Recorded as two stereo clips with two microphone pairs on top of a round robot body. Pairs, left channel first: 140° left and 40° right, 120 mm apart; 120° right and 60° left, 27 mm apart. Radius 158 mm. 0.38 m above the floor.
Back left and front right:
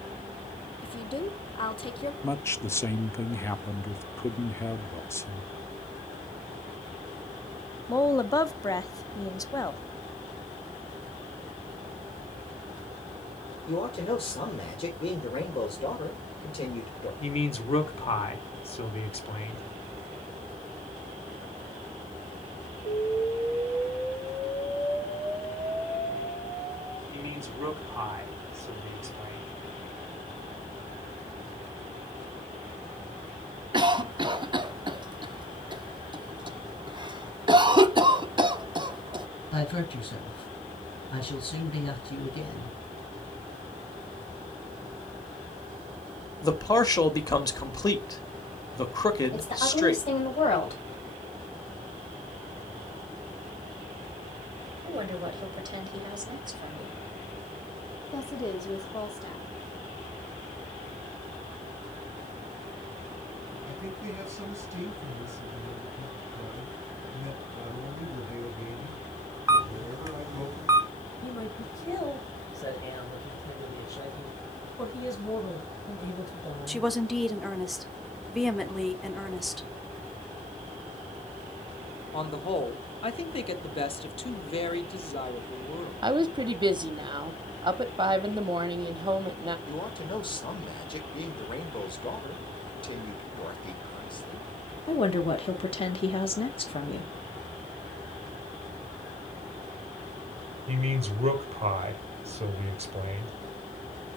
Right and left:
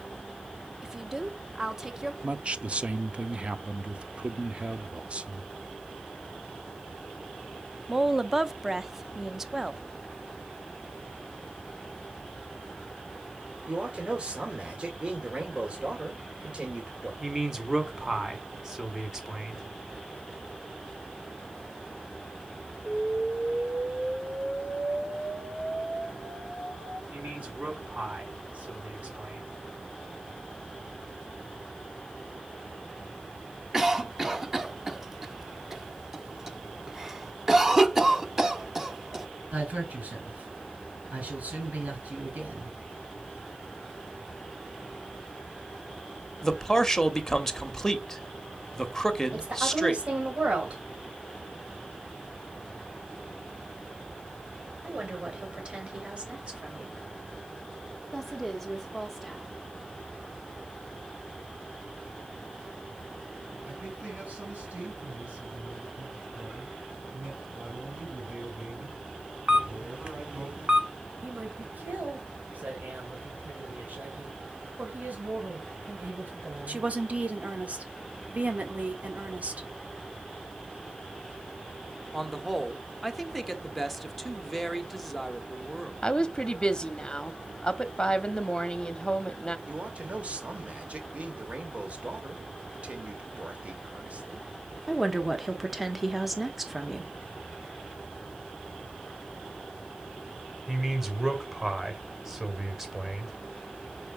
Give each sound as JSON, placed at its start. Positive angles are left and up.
{"t": 0.8, "sound": "a woman speaking", "azimuth_deg": 130, "distance_m": 1.2}
{"t": 2.2, "sound": "a man speaking", "azimuth_deg": 85, "distance_m": 0.9}
{"t": 7.9, "sound": "a woman speaking", "azimuth_deg": 140, "distance_m": 0.8}
{"t": 13.7, "sound": "a man speaking", "azimuth_deg": 110, "distance_m": 2.0}
{"t": 17.2, "sound": "a man speaking", "azimuth_deg": 135, "distance_m": 2.0}
{"t": 22.9, "sound": "an explosion", "azimuth_deg": 35, "distance_m": 3.5}
{"t": 27.1, "sound": "a man speaking", "azimuth_deg": 25, "distance_m": 4.5}
{"t": 33.7, "sound": "a cough", "azimuth_deg": -15, "distance_m": 1.2}
{"t": 39.5, "sound": "a man speaking", "azimuth_deg": 95, "distance_m": 4.0}
{"t": 46.4, "sound": "a man speaking", "azimuth_deg": 175, "distance_m": 1.6}
{"t": 49.3, "sound": "a woman speaking", "azimuth_deg": 105, "distance_m": 2.5}
{"t": 54.8, "sound": "a woman speaking", "azimuth_deg": 10, "distance_m": 3.0}
{"t": 58.1, "sound": "a woman speaking", "azimuth_deg": 150, "distance_m": 1.5}
{"t": 63.7, "sound": "a man speaking", "azimuth_deg": 25, "distance_m": 5.0}
{"t": 69.5, "sound": "a camera shutter", "azimuth_deg": 10, "distance_m": 1.6}
{"t": 71.2, "sound": "a man speaking", "azimuth_deg": 80, "distance_m": 2.5}
{"t": 76.7, "sound": "a woman speaking", "azimuth_deg": 50, "distance_m": 1.8}
{"t": 82.1, "sound": "a man speaking", "azimuth_deg": 155, "distance_m": 1.3}
{"t": 86.0, "sound": "a woman speaking", "azimuth_deg": -75, "distance_m": 1.0}
{"t": 89.7, "sound": "a man speaking", "azimuth_deg": 100, "distance_m": 2.0}
{"t": 94.9, "sound": "a woman speaking", "azimuth_deg": 150, "distance_m": 1.1}
{"t": 100.7, "sound": "a man speaking", "azimuth_deg": -15, "distance_m": 2.0}